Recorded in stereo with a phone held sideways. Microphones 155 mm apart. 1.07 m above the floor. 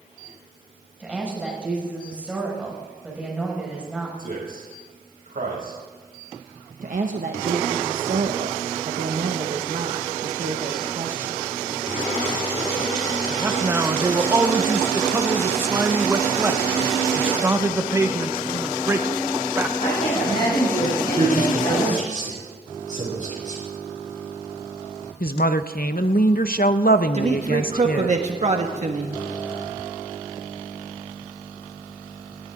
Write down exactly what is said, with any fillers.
To answer that, Jesus is historical, but the anointed is not. Six. Christ. To answer that, Jesus is historical, but the anointed is not. Half an hour, they were all reduced to cover with slimy wet flesh, which dotted the pavement and break back. I can't imagine this. His mother came and leaned her shell lovingly Dmitry against him. Dmitry Prokofiev brought it to me.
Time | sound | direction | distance
1.0 | a woman speaking | 10° right (ahead or behind) | 5 m
4.2 | a man speaking | 70° right (ahead or behind) | 6 m
6.8 | a woman speaking | 60° right (ahead or behind) | 1.4 m
13.3 | a man speaking | 15° right (ahead or behind) | 1.2 m
19.8 | a woman speaking | 45° left (ahead or behind) | 7 m
21.1 | a man speaking | 55° right (ahead or behind) | 9 m
25.2 | a woman speaking | 70° left (ahead or behind) | 0.7 m
27.1 | a man speaking | 45° right (ahead or behind) | 1.4 m